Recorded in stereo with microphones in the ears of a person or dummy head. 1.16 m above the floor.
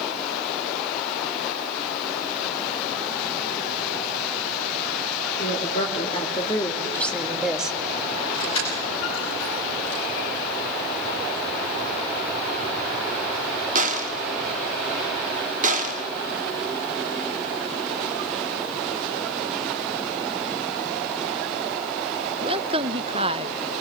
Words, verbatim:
You know, the working, I agree with what you're saying, it is. Welcome, Hikai.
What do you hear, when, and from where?
5.4 s a woman speaking: 45° left (ahead or behind), 3.5 m; by 7.8 s centre (ahead or behind), 2 m
8.3 s keys jangling: 90° left, 7 m
13.8 s a gunshot: 50° right (ahead or behind), 1.6 m
22.4 s a woman speaking: 35° right (ahead or behind), 0.5 m